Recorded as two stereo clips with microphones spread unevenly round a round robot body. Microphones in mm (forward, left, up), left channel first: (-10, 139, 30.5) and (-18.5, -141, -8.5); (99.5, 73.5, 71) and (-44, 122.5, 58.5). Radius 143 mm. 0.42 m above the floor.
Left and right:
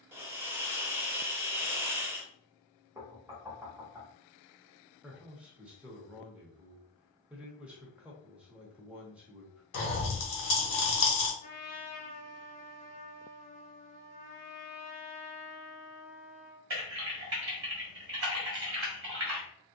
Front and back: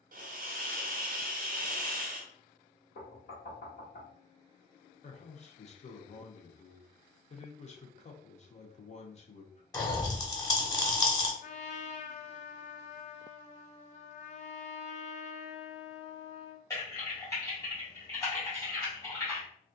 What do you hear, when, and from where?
0.1 s a hiss: 170° right, 0.7 m
3.0 s knocking: 15° right, 1.6 m
5.0 s a man speaking: 20° right, 0.9 m
9.7 s a pop: 45° left, 1.7 m
11.4 s a trumpet: 20° left, 1.1 m
16.7 s typing on a keyboard: 85° right, 1.9 m